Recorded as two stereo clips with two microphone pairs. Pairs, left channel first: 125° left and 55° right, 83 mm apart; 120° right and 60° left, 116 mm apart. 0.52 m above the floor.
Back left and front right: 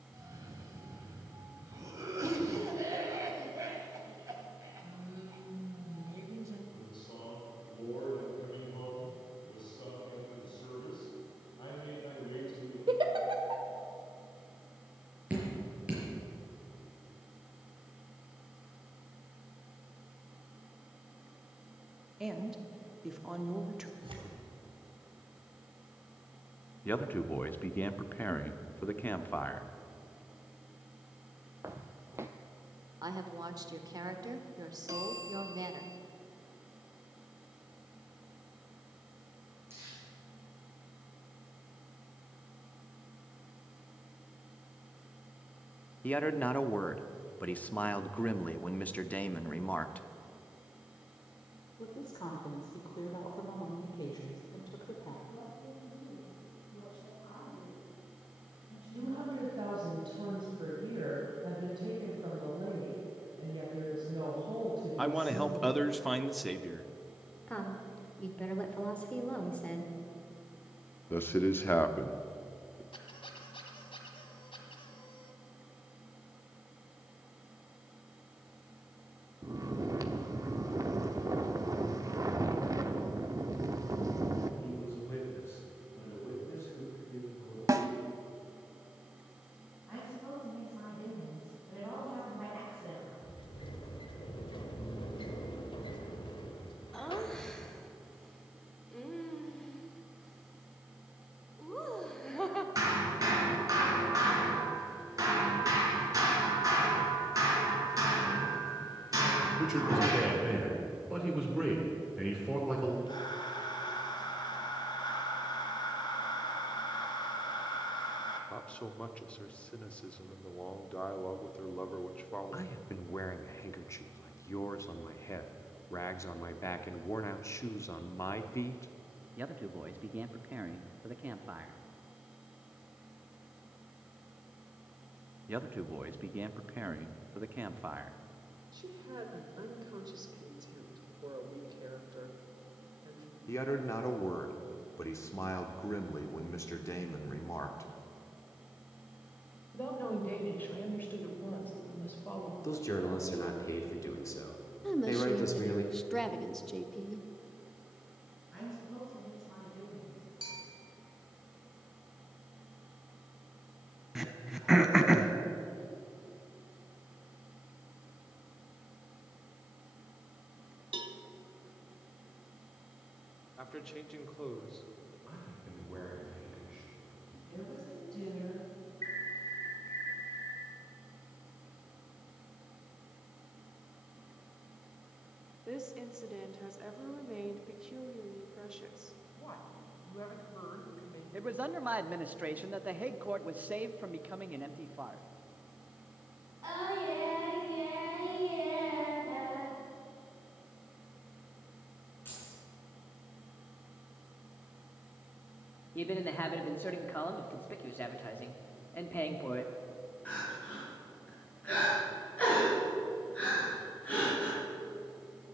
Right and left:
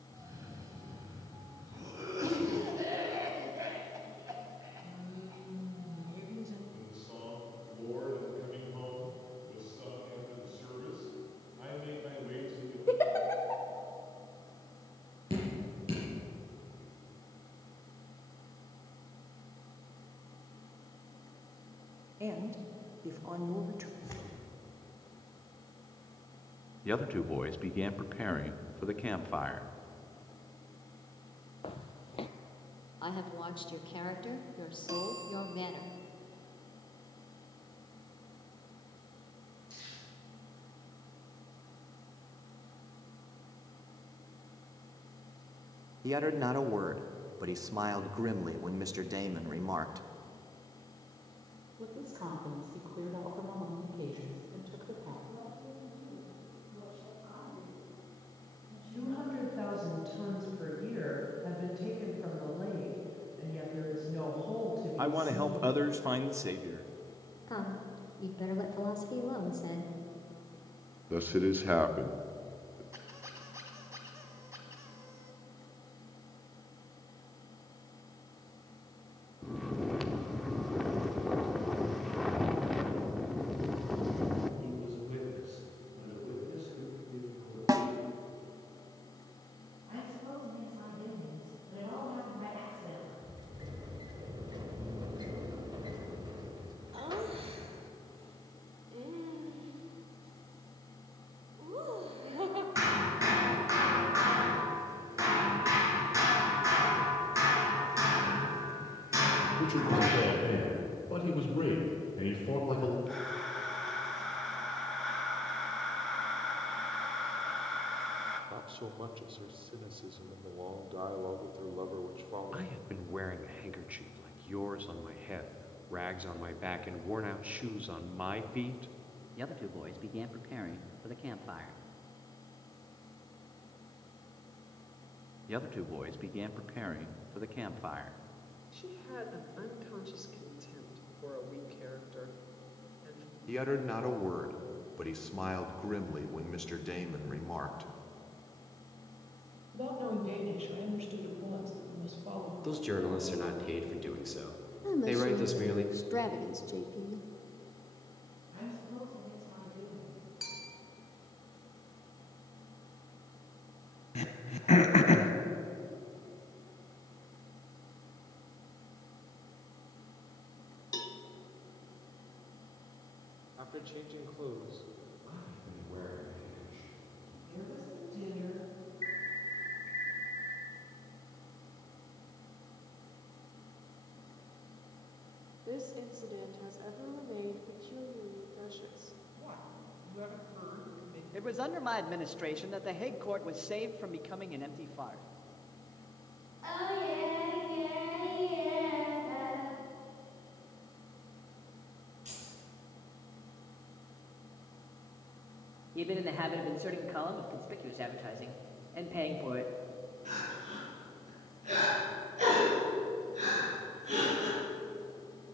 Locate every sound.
0.1 s a cough: 5° right, 3 m
6.7 s a man speaking: 140° left, 3.5 m
12.9 s a giggle: 55° right, 1.5 m
15.3 s dripping: 20° left, 6.5 m
22.2 s a woman speaking: 20° left, 1.0 m
24.0 s tearing paper: 55° right, 3 m
26.9 s a man speaking: 175° left, 0.8 m
31.6 s footsteps: 105° right, 0.8 m
33.0 s a woman speaking: 85° right, 1.2 m
34.9 s a bell: 5° right, 0.9 m
39.7 s crumpling: 5° left, 7 m
46.0 s a man speaking: 75° left, 0.7 m
51.8 s a woman speaking: 105° left, 1.4 m
55.3 s a woman speaking: 100° left, 6.5 m
58.9 s a woman speaking: 30° right, 3.5 m
65.0 s a man speaking: 35° left, 0.7 m
67.5 s a woman speaking: 165° right, 1.8 m
71.1 s a man speaking: 120° left, 0.7 m
72.9 s a squeak: 125° left, 1.7 m
79.4 s snoring: 40° right, 0.8 m
84.6 s a man speaking: 65° left, 4.5 m
87.7 s a snare drum: 5° right, 0.9 m
89.9 s a woman speaking: 30° left, 5 m
93.2 s a sliding door: 110° left, 1.2 m
96.9 s laughter: 45° left, 1.3 m
102.8 s hammering: 5° right, 4 m
109.6 s a man speaking: 140° right, 2 m
113.1 s breathing: 155° left, 1.6 m
118.5 s a man speaking: 55° left, 0.9 m
122.5 s a man speaking: 135° left, 0.8 m
129.4 s a man speaking: 15° right, 0.6 m
135.5 s a man speaking: 15° right, 0.7 m
138.7 s a woman speaking: 25° right, 1.8 m
143.5 s a man speaking: 160° left, 1.0 m
149.7 s a woman speaking: 60° left, 3 m
152.6 s a man speaking: 150° left, 1.7 m
154.8 s a woman speaking: 155° right, 0.9 m
158.5 s a woman speaking: 35° left, 7 m
160.4 s a bell: 30° right, 3.5 m
164.2 s throat clearing: 140° right, 1.1 m
170.9 s a cowbell: 65° right, 0.9 m
173.6 s a man speaking: 45° left, 1.3 m
175.3 s a man speaking: 25° left, 2.5 m
177.5 s a woman speaking: 45° left, 5.5 m
179.0 s an alarm: 80° left, 4.5 m
185.7 s a woman speaking: 25° left, 1.1 m
189.4 s a woman speaking: 75° left, 2 m
191.3 s a man speaking: 25° right, 0.6 m
196.6 s singing: 5° right, 5 m
202.2 s keys jangling: 60° left, 5 m
205.9 s a man speaking: 105° left, 1.0 m
210.2 s crying: 50° left, 6.5 m